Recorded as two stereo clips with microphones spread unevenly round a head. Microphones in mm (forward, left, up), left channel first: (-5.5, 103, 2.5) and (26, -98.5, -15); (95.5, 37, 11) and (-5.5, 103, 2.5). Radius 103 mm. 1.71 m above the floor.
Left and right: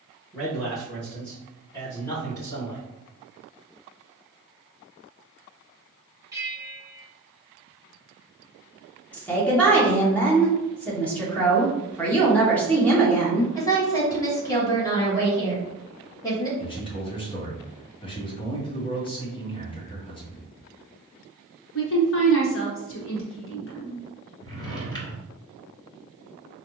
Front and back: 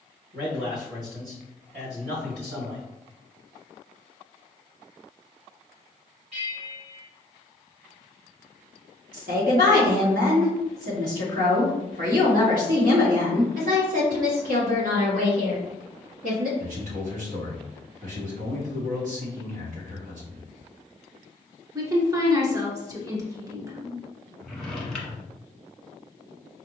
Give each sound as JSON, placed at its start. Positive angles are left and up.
{"t": 0.3, "sound": "a man speaking", "azimuth_deg": -165, "distance_m": 2.0}
{"t": 6.3, "sound": "a bell", "azimuth_deg": -160, "distance_m": 1.6}
{"t": 9.1, "sound": "a woman speaking", "azimuth_deg": 180, "distance_m": 1.2}
{"t": 13.6, "sound": "a woman speaking", "azimuth_deg": 170, "distance_m": 1.5}
{"t": 16.6, "sound": "a man speaking", "azimuth_deg": 160, "distance_m": 1.1}
{"t": 21.8, "sound": "a woman speaking", "azimuth_deg": 85, "distance_m": 1.5}
{"t": 24.4, "sound": "a drawer", "azimuth_deg": 55, "distance_m": 1.2}